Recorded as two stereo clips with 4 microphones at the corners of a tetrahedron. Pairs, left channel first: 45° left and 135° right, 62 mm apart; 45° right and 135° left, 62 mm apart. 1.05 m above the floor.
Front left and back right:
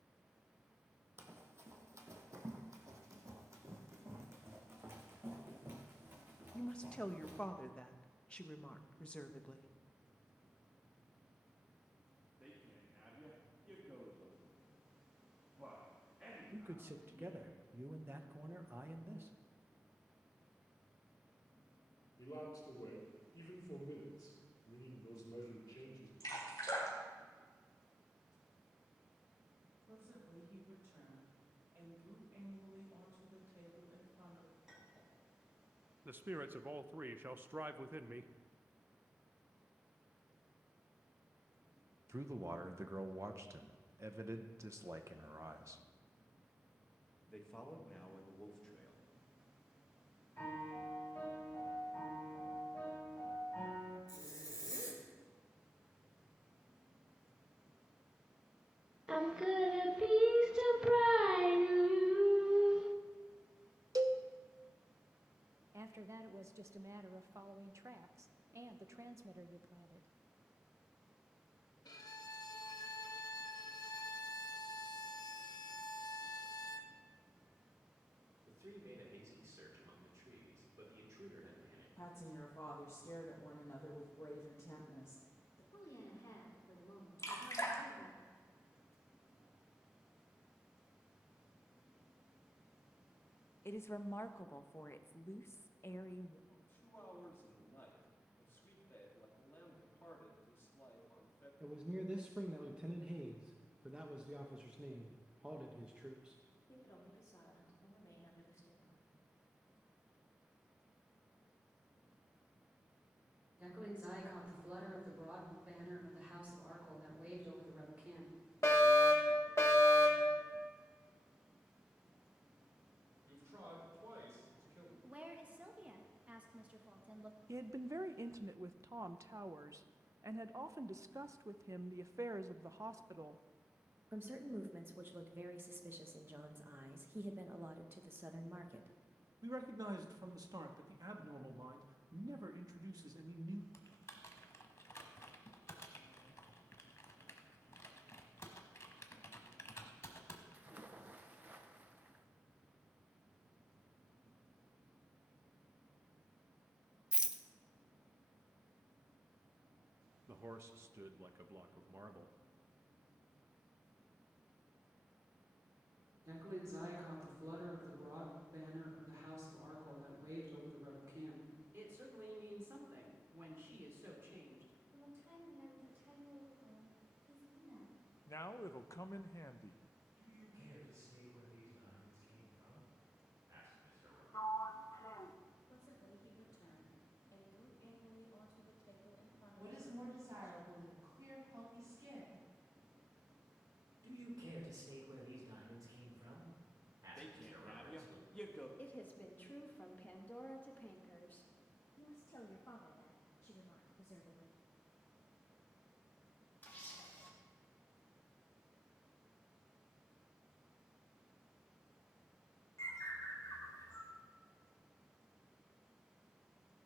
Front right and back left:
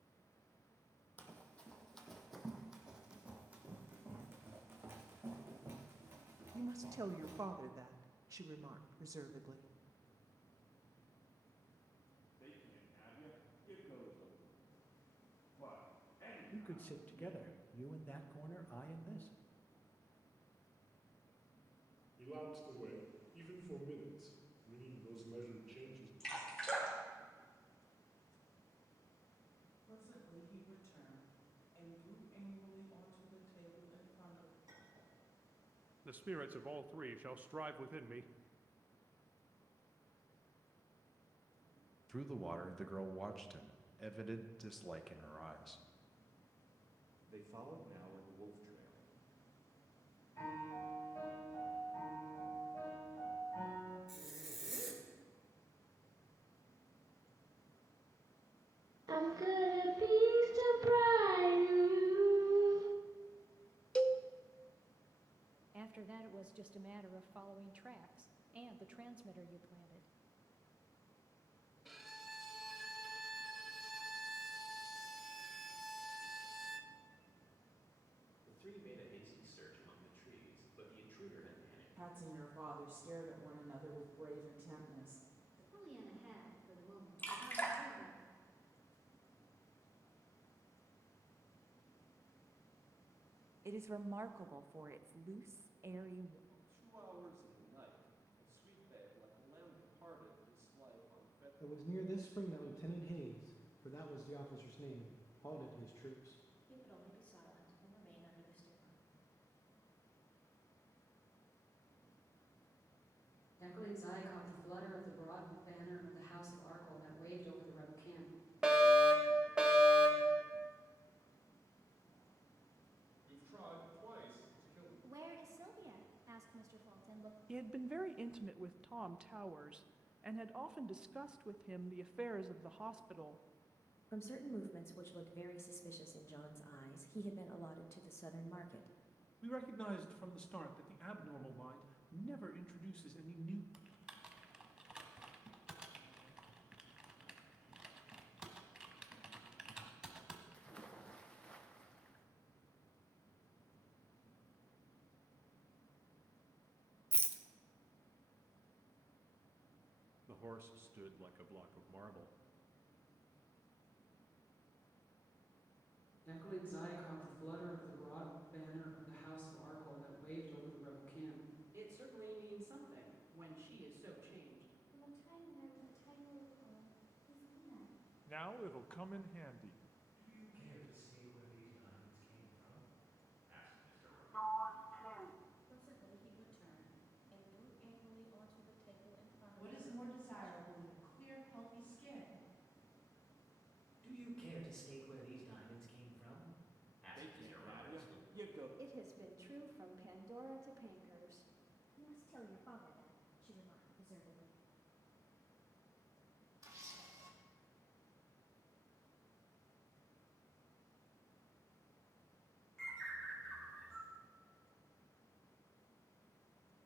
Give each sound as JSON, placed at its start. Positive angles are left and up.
{"t": 1.2, "sound": "running footsteps", "azimuth_deg": -95, "distance_m": 1.7}
{"t": 6.5, "sound": "a woman speaking", "azimuth_deg": 115, "distance_m": 0.9}
{"t": 12.4, "sound": "a man speaking", "azimuth_deg": -65, "distance_m": 2.0}
{"t": 16.5, "sound": "a man speaking", "azimuth_deg": -95, "distance_m": 1.1}
{"t": 22.2, "sound": "a man speaking", "azimuth_deg": 45, "distance_m": 3.5}
{"t": 26.2, "sound": "dripping", "azimuth_deg": 35, "distance_m": 3.0}
{"t": 29.9, "sound": "a woman speaking", "azimuth_deg": -85, "distance_m": 4.5}
{"t": 34.7, "sound": "a clink", "azimuth_deg": 145, "distance_m": 4.5}
{"t": 36.0, "sound": "a man speaking", "azimuth_deg": -175, "distance_m": 0.6}
{"t": 42.1, "sound": "a man speaking", "azimuth_deg": -130, "distance_m": 0.9}
{"t": 47.3, "sound": "a man speaking", "azimuth_deg": 125, "distance_m": 1.7}
{"t": 50.4, "sound": "a piano", "azimuth_deg": -10, "distance_m": 4.5}
{"t": 54.1, "sound": "a zipper", "azimuth_deg": 50, "distance_m": 1.8}
{"t": 59.1, "sound": "singing", "azimuth_deg": 150, "distance_m": 0.7}
{"t": 64.0, "sound": "a cowbell", "azimuth_deg": -115, "distance_m": 0.7}
{"t": 65.7, "sound": "a woman speaking", "azimuth_deg": -160, "distance_m": 0.7}
{"t": 71.8, "sound": "a violin", "azimuth_deg": 50, "distance_m": 0.8}
{"t": 78.5, "sound": "a man speaking", "azimuth_deg": -100, "distance_m": 3.5}
{"t": 82.0, "sound": "a woman speaking", "azimuth_deg": 85, "distance_m": 1.4}
{"t": 85.7, "sound": "a woman speaking", "azimuth_deg": 60, "distance_m": 4.0}
{"t": 87.2, "sound": "dripping", "azimuth_deg": 15, "distance_m": 1.7}
{"t": 93.7, "sound": "a woman speaking", "azimuth_deg": 95, "distance_m": 0.7}
{"t": 96.5, "sound": "a man speaking", "azimuth_deg": 95, "distance_m": 2.5}
{"t": 101.6, "sound": "a man speaking", "azimuth_deg": -60, "distance_m": 0.9}
{"t": 106.7, "sound": "a woman speaking", "azimuth_deg": 15, "distance_m": 3.0}
{"t": 113.6, "sound": "a woman speaking", "azimuth_deg": -65, "distance_m": 5.0}
{"t": 118.6, "sound": "a fire alarm", "azimuth_deg": 60, "distance_m": 2.0}
{"t": 123.2, "sound": "a man speaking", "azimuth_deg": -170, "distance_m": 4.5}
{"t": 125.0, "sound": "a woman speaking", "azimuth_deg": 160, "distance_m": 1.1}
{"t": 127.5, "sound": "a woman speaking", "azimuth_deg": -150, "distance_m": 0.6}
{"t": 134.1, "sound": "a woman speaking", "azimuth_deg": -85, "distance_m": 1.1}
{"t": 139.4, "sound": "a man speaking", "azimuth_deg": -120, "distance_m": 1.2}
{"t": 143.7, "sound": "typing on a keyboard", "azimuth_deg": 60, "distance_m": 1.2}
{"t": 150.5, "sound": "a splash", "azimuth_deg": -95, "distance_m": 0.7}
{"t": 157.1, "sound": "a rattle", "azimuth_deg": 165, "distance_m": 0.6}
{"t": 160.3, "sound": "a man speaking", "azimuth_deg": -175, "distance_m": 0.8}
{"t": 166.2, "sound": "a woman speaking", "azimuth_deg": -105, "distance_m": 3.0}
{"t": 171.7, "sound": "a woman speaking", "azimuth_deg": 175, "distance_m": 3.0}
{"t": 174.9, "sound": "a woman speaking", "azimuth_deg": -75, "distance_m": 6.5}
{"t": 178.3, "sound": "a man speaking", "azimuth_deg": 25, "distance_m": 0.6}
{"t": 180.2, "sound": "a man speaking", "azimuth_deg": -165, "distance_m": 6.0}
{"t": 184.3, "sound": "a sliding door", "azimuth_deg": 25, "distance_m": 0.7}
{"t": 185.7, "sound": "a woman speaking", "azimuth_deg": 25, "distance_m": 4.0}
{"t": 189.5, "sound": "a woman speaking", "azimuth_deg": -105, "distance_m": 6.0}
{"t": 194.0, "sound": "a man speaking", "azimuth_deg": -125, "distance_m": 4.5}
{"t": 197.2, "sound": "a man speaking", "azimuth_deg": 120, "distance_m": 1.2}
{"t": 198.8, "sound": "a woman speaking", "azimuth_deg": 105, "distance_m": 1.6}
{"t": 202.0, "sound": "a woman speaking", "azimuth_deg": 15, "distance_m": 1.2}
{"t": 206.6, "sound": "a camera shutter", "azimuth_deg": 105, "distance_m": 2.0}
{"t": 212.8, "sound": "a bird", "azimuth_deg": 30, "distance_m": 3.0}